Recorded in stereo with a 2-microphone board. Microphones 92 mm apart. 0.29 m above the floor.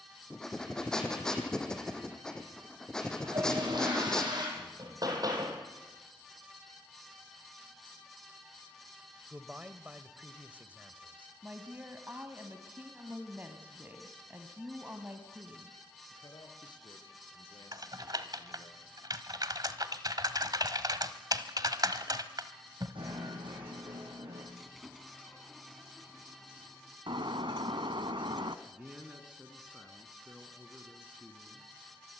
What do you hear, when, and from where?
0.3 s breathing: 10° left (ahead or behind), 3 m
3.2 s a toilet flushing: 55° right (ahead or behind), 7.5 m
4.6 s hammering: 45° right (ahead or behind), 4 m
9.3 s a man speaking: 20° right (ahead or behind), 1.1 m
11.4 s a woman speaking: 20° right (ahead or behind), 1.6 m
16.1 s a man speaking: 55° left (ahead or behind), 4.5 m
17.7 s typing on a keyboard: 50° right (ahead or behind), 1.3 m
22.9 s knocking: 70° right (ahead or behind), 7 m
24.5 s a squeak: centre (ahead or behind), 2 m
27.1 s breaking glass: 70° right (ahead or behind), 1.2 m
28.6 s a man speaking: 10° right (ahead or behind), 2.5 m